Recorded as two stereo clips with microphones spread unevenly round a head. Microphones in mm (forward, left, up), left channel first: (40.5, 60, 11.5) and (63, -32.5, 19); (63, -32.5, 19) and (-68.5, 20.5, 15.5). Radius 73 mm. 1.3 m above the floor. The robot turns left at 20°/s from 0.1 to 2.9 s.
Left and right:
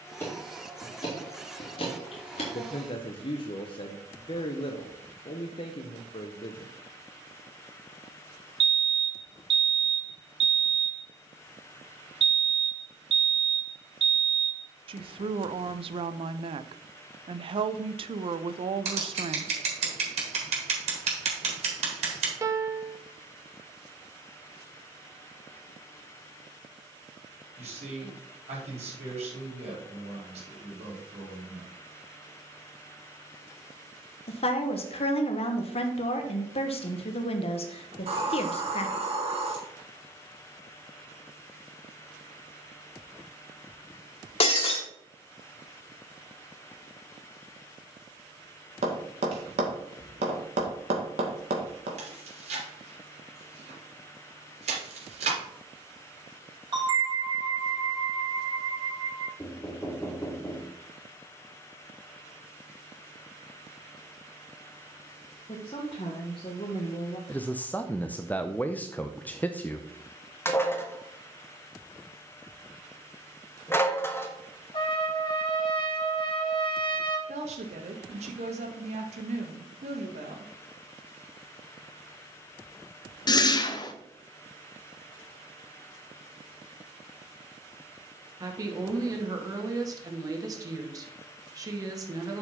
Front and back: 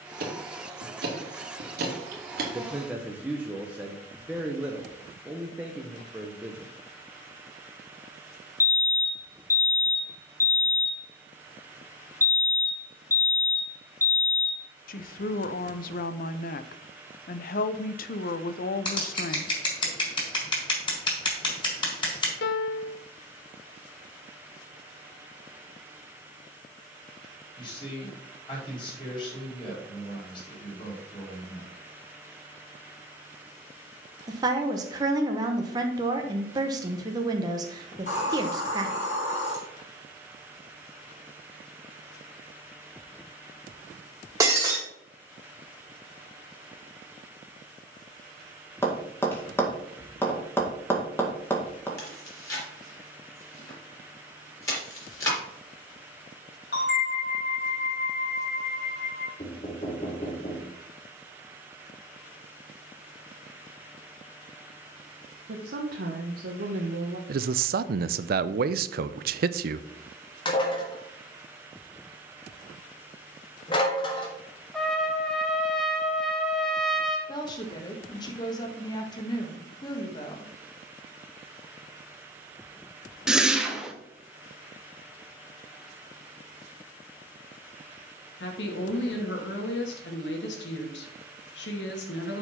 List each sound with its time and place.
0.2 s ticking: straight behind, 2 m; by 2.5 s 135° left, 2 m
2.5 s a man speaking: 85° left, 0.9 m; by 6.7 s 80° left, 0.9 m
8.6 s a fire alarm: 95° right, 1.3 m
14.9 s a woman speaking: 45° right, 0.6 m
18.9 s scissors: 80° right, 4 m
22.4 s a piano: 15° right, 0.7 m
27.6 s a man speaking: 80° right, 4 m
34.3 s a woman speaking: 95° left, 1.0 m
37.9 s a hiss: 60° right, 3 m
44.4 s breaking glass: 90° left, 2 m
48.8 s tapping: 95° right, 1.9 m
52.0 s chewing: 90° right, 3.5 m
56.7 s a bell: 40° right, 3 m
59.4 s knocking: 35° left, 1.9 m
65.5 s a woman speaking: 150° left, 1.1 m
67.3 s a man speaking: 175° right, 0.5 m
70.5 s dishes clattering: 40° left, 1.3 m
74.7 s a trumpet: 65° left, 1.5 m
77.3 s a woman speaking: 85° right, 1.6 m
83.3 s a whoosh: 75° left, 0.8 m
88.4 s a woman speaking: 25° right, 1.8 m